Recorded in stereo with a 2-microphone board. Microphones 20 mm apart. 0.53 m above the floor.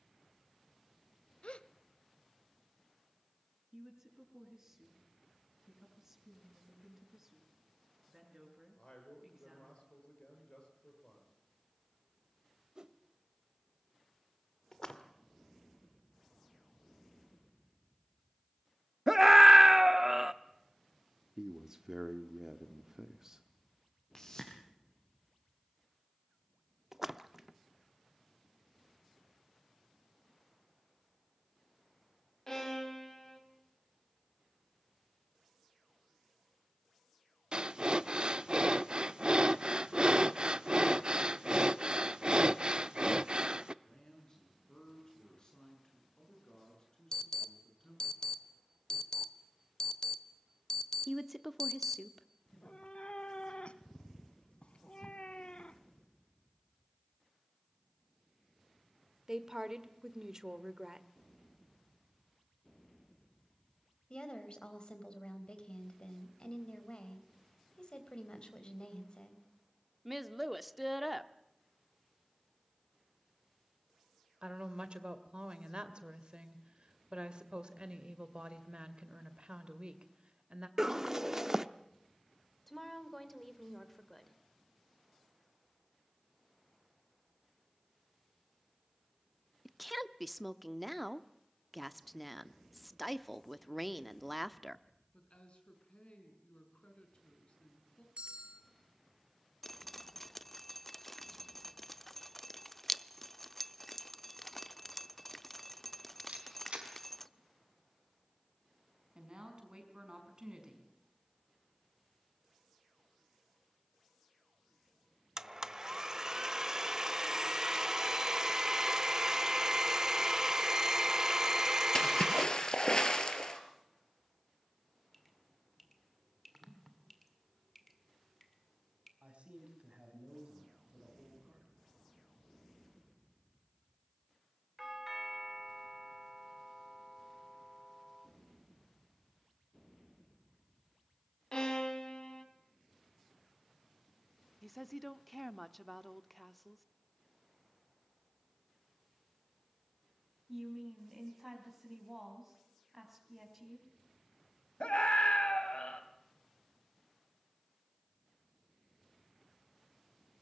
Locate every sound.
1.4 s a gasp: 60° left (ahead or behind), 0.6 m
3.7 s a woman speaking: 20° right (ahead or behind), 6 m
8.8 s a man speaking: 70° left (ahead or behind), 8 m
12.8 s a whoosh: 45° right (ahead or behind), 0.9 m
14.7 s a splash: 30° left (ahead or behind), 1.5 m
19.1 s a scream: 20° right (ahead or behind), 0.6 m
21.4 s a man speaking: 25° right (ahead or behind), 1.0 m
24.1 s a whoosh: 35° left (ahead or behind), 4 m
26.9 s a splash: 15° right (ahead or behind), 0.6 m
32.5 s a violin: 25° left (ahead or behind), 4 m
37.5 s breathing: 50° right (ahead or behind), 0.6 m
43.8 s a man speaking: 35° left (ahead or behind), 7.5 m
47.1 s an alarm: 35° left (ahead or behind), 1.2 m
51.1 s a woman speaking: 10° right (ahead or behind), 1.1 m
52.5 s a cat meowing: 60° left (ahead or behind), 1.1 m
59.3 s a woman speaking: 30° right (ahead or behind), 1.5 m
64.1 s a woman speaking: 55° left (ahead or behind), 3.5 m
70.0 s a woman speaking: 5° right (ahead or behind), 1.0 m
74.4 s a woman speaking: 55° right (ahead or behind), 2 m
80.8 s a bird: 20° right (ahead or behind), 0.8 m
82.7 s a woman speaking: 10° left (ahead or behind), 2.5 m
89.7 s a woman speaking: centre (ahead or behind), 0.7 m
95.1 s a woman speaking: 60° left (ahead or behind), 5 m
98.2 s a bell: 75° right (ahead or behind), 5 m
99.6 s dripping: 10° left (ahead or behind), 0.6 m
106.3 s a camera shutter: 65° right (ahead or behind), 4.5 m
109.2 s a woman speaking: 45° right (ahead or behind), 5.5 m
115.4 s a blender: 25° right (ahead or behind), 0.7 m
122.0 s a splash: 45° left (ahead or behind), 2.5 m
125.1 s dripping: centre (ahead or behind), 1.9 m
129.2 s a man speaking: 75° right (ahead or behind), 4 m
134.8 s a doorbell: 15° right (ahead or behind), 2.5 m
141.5 s a violin: 40° left (ahead or behind), 2 m
144.6 s a woman speaking: 5° left (ahead or behind), 0.9 m
150.5 s a woman speaking: 5° right (ahead or behind), 3.5 m
154.8 s a scream: 65° left (ahead or behind), 3 m